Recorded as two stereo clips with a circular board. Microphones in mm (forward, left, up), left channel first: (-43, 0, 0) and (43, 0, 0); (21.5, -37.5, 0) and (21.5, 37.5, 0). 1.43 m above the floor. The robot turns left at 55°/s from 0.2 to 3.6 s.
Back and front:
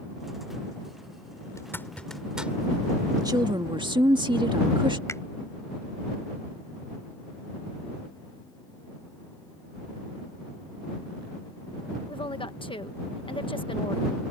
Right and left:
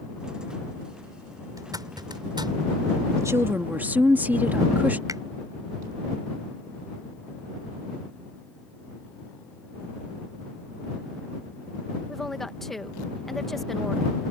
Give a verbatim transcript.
The children were soon seated on cushions. We've only got two, and they've just been ordered.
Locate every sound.
1.6 s a zipper: 125° left; by 2.5 s 75° left
3.2 s a woman speaking: 45° left; by 5.0 s 25° left
5.1 s a finger snap: 125° left
12.1 s a woman speaking: 175° right